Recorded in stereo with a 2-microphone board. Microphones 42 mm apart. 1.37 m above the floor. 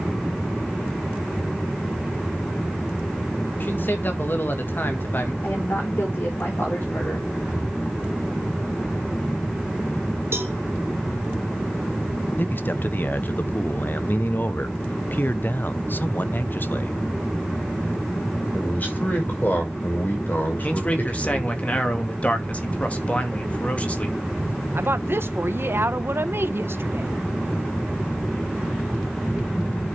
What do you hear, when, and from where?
3.6 s a man speaking: 50° left (ahead or behind), 1.9 m
5.4 s a woman speaking: 60° left (ahead or behind), 5.5 m
10.3 s a cowbell: 75° right (ahead or behind), 4 m
12.4 s a man speaking: 50° left (ahead or behind), 1.0 m
18.5 s a man speaking: 45° left (ahead or behind), 5.5 m
20.6 s a man speaking: 30° left (ahead or behind), 2.5 m
24.8 s a woman speaking: 65° right (ahead or behind), 1.2 m